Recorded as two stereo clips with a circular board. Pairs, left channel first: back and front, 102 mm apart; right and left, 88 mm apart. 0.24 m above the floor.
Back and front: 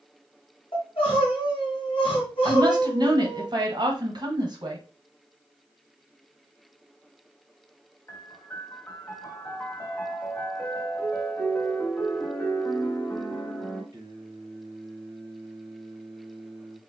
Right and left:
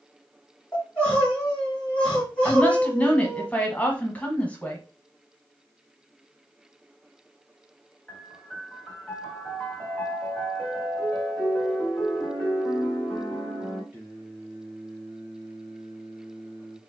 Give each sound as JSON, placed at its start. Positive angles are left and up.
{"t": 0.7, "sound": "crying", "azimuth_deg": -160, "distance_m": 3.5}
{"t": 2.5, "sound": "a woman speaking", "azimuth_deg": -20, "distance_m": 1.4}
{"t": 8.1, "sound": "a piano", "azimuth_deg": -155, "distance_m": 1.6}
{"t": 13.9, "sound": "singing", "azimuth_deg": 25, "distance_m": 2.0}